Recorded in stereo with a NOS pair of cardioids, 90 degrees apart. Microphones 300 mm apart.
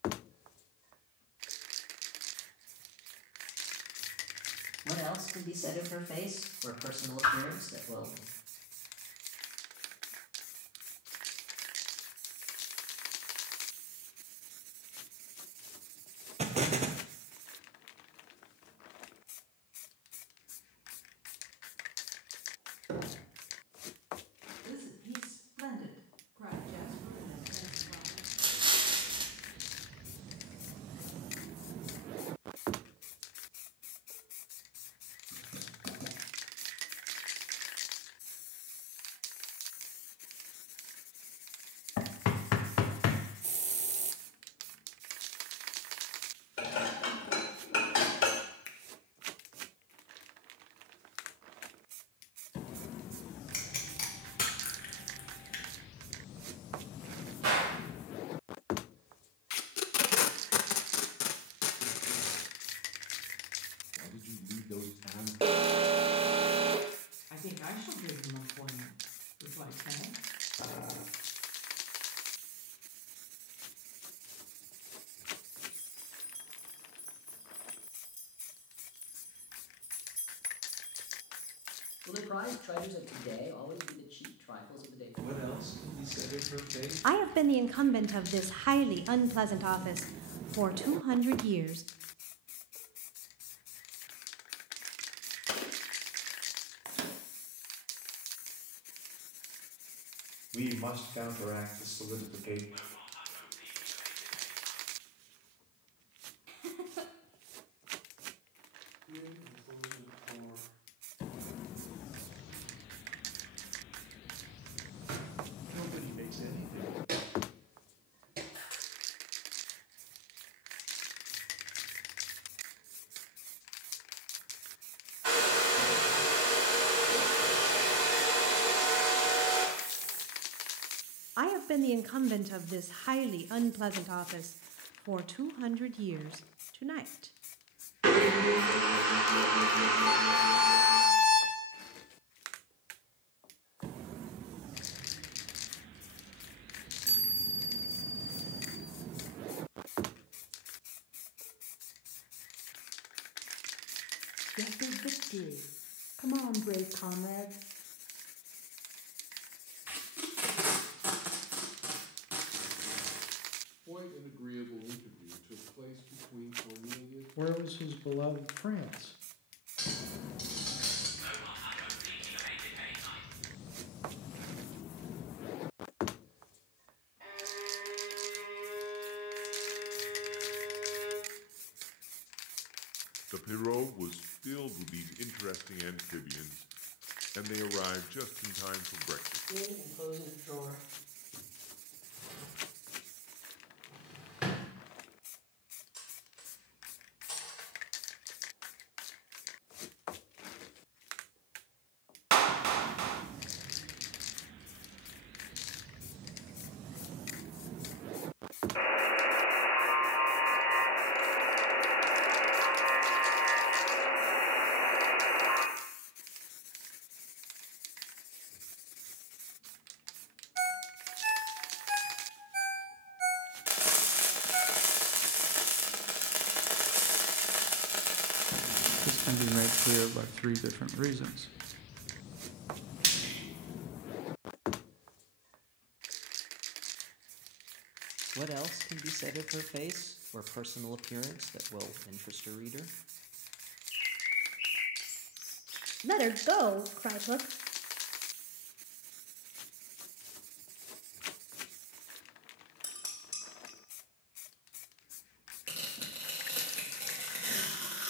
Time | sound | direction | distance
4.8 | a man speaking | 15° left | 3 m
7.2 | a whoosh | 55° left | 1.7 m
16.4 | an explosion | 20° right | 0.8 m
22.9 | knocking | 60° right | 1.4 m
24.6 | a woman speaking | 70° right | 3.5 m
28.4 | an explosion | 15° right | 0.7 m
35.3 | writing | 65° right | 4 m
42.0 | knocking | 55° left | 0.9 m
43.4 | a hiss | 25° right | 0.5 m
46.6 | dishes clattering | 45° left | 2.5 m
48.6 | a finger snap | 40° left | 1.1 m
53.5 | a pop | 30° left | 1.5 m
57.4 | a gunshot | 60° right | 3.5 m
59.5 | tape being pulled | 65° left | 0.6 m
64.0 | a man speaking | 25° left | 1.7 m
65.4 | an alarm | 20° right | 0.5 m
67.3 | a woman speaking | 70° left | 1.5 m
70.6 | boiling | 30° left | 0.9 m
75.5 | keys jangling | 25° right | 3.5 m
82.1 | a man speaking | 50° left | 2.0 m
85.2 | a man speaking | 40° right | 3 m
87.0 | a woman speaking | 65° right | 0.7 m
95.5 | an explosion | 45° left | 1.1 m
96.8 | a microwave | 45° right | 0.8 m
100.5 | a man speaking | 20° right | 3 m
102.7 | whispering | 25° left | 1.3 m
106.5 | laughter | 70° right | 1.0 m
109.1 | a drawer | 60° right | 2.5 m
115.7 | a man speaking | 45° right | 1.2 m
117.1 | a microwave | 30° right | 1.2 m
118.5 | a camera shutter | 15° left | 2 m
125.2 | a hair dryer | 50° right | 3.5 m
129.8 | a hiss | 10° right | 0.8 m
131.4 | a woman speaking | 45° right | 0.5 m
138.0 | a blender | 50° right | 2.5 m
140.1 | a violin | straight ahead | 3.5 m
147.1 | a chime | 35° right | 3 m
154.6 | a woman speaking | 50° left | 0.8 m
159.9 | tape being pulled | 5° right | 1.2 m
163.9 | a man speaking | 15° right | 3 m
167.4 | a man speaking | 45° left | 0.9 m
169.8 | a clink | 5° left | 2 m
171.2 | whispering | 50° right | 2.5 m
177.2 | a violin | 30° right | 3.5 m
183.3 | a man speaking | 50° left | 0.6 m
189.5 | a drawer | 5° right | 3 m
195.9 | cutlery clinking | straight ahead | 3.5 m
202.3 | a clap | 65° right | 0.7 m
208.8 | a buzzer | 10° left | 3 m
220.6 | a ringtone | 35° right | 2 m
223.7 | frying | 5° right | 1.1 m
229.1 | a man speaking | 65° right | 0.5 m
233.0 | frying | 45° right | 1.3 m
238.3 | a man speaking | 20° right | 0.6 m
243.9 | a bird | 50° left | 1.2 m
246.0 | a woman speaking | 25° right | 0.5 m
252.8 | dishes clattering | 10° right | 4 m
255.7 | tearing paper | 5° right | 2.5 m